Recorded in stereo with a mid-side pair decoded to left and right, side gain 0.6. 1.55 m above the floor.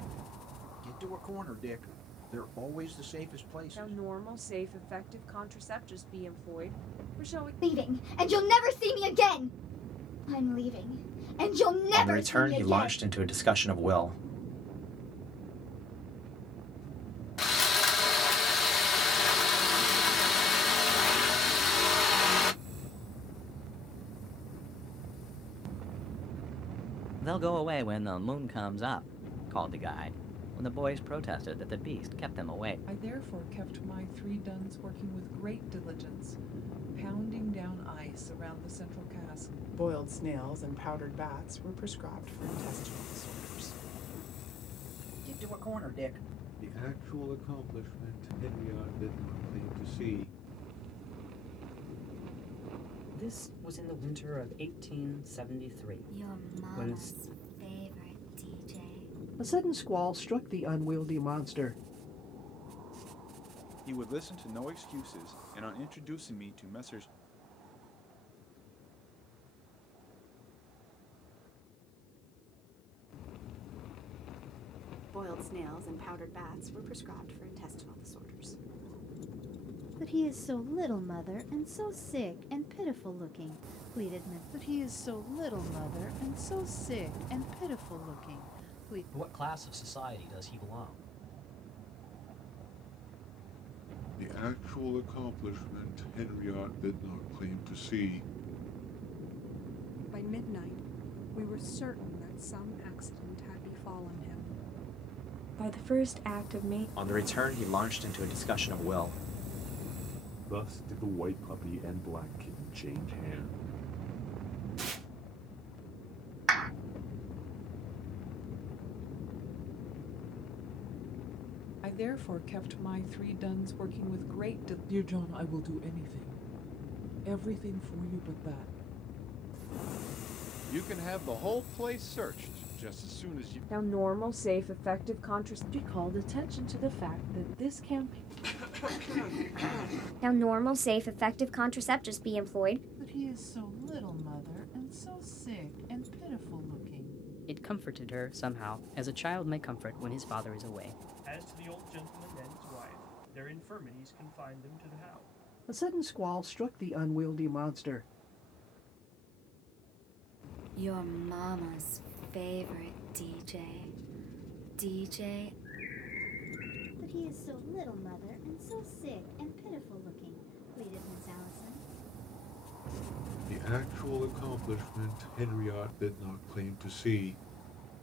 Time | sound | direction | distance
0.8 | a man speaking | 5° left | 2.0 m
3.8 | a woman speaking | 50° right | 1.1 m
7.6 | a shout | 50° left | 1.4 m
11.9 | a man speaking | 30° right | 1.8 m
17.4 | sawing | 30° left | 1.4 m
27.2 | a man speaking | 15° right | 0.6 m
32.9 | a woman speaking | 30° right | 2 m
39.8 | a woman speaking | 40° left | 1.7 m
45.2 | a man speaking | 10° right | 2 m
46.6 | a man speaking | 40° left | 0.9 m
53.1 | a man speaking | 20° right | 2 m
56.1 | a woman speaking | 30° right | 2 m
59.4 | a man speaking | 10° left | 0.8 m
63.9 | a man speaking | 5° left | 0.7 m
75.1 | a woman speaking | 15° right | 2 m
80.0 | a woman speaking | straight ahead | 0.5 m
84.5 | a woman speaking | 20° left | 0.6 m
89.1 | a man speaking | 20° right | 2 m
94.2 | a man speaking | 55° left | 1.2 m
100.1 | a woman speaking | 50° left | 0.7 m
105.6 | a woman speaking | 35° right | 0.7 m
107.0 | a man speaking | 40° left | 1.2 m
110.5 | a man speaking | 15° right | 1.0 m
114.8 | tearing paper | 40° right | 1.4 m
116.5 | a clap | 30° right | 2 m
121.8 | a woman speaking | 60° left | 1.0 m
124.9 | a woman speaking | 10° right | 1.3 m
130.7 | a man speaking | 15° left | 0.8 m
133.7 | a woman speaking | 10° left | 0.8 m
135.7 | a woman speaking | 40° right | 1.2 m
138.3 | throat clearing | 10° left | 1.0 m
140.2 | a woman speaking | 35° right | 0.8 m
143.0 | a woman speaking | 15° right | 2.5 m
147.5 | a man speaking | 25° left | 0.6 m
151.2 | a man speaking | 20° right | 2.5 m
155.7 | a man speaking | 15° left | 0.8 m
160.8 | a woman speaking | 60° right | 1.2 m
165.7 | a bird | 60° left | 1.6 m
167.0 | a woman speaking | 55° left | 1.1 m
173.5 | a man speaking | 25° left | 1.5 m